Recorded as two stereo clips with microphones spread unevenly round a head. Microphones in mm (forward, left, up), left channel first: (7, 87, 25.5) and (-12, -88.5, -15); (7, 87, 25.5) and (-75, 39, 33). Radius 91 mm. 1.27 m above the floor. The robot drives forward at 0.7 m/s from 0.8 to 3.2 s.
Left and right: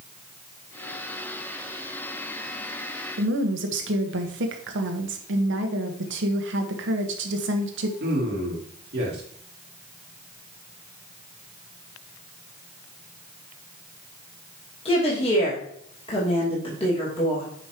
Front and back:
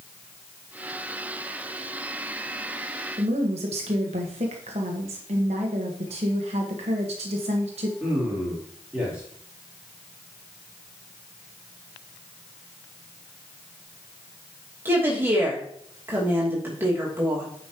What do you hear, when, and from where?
3.2 s a woman speaking: 115° right, 1.2 m
8.0 s a man speaking: 65° right, 3.5 m
14.8 s a woman speaking: 145° left, 3 m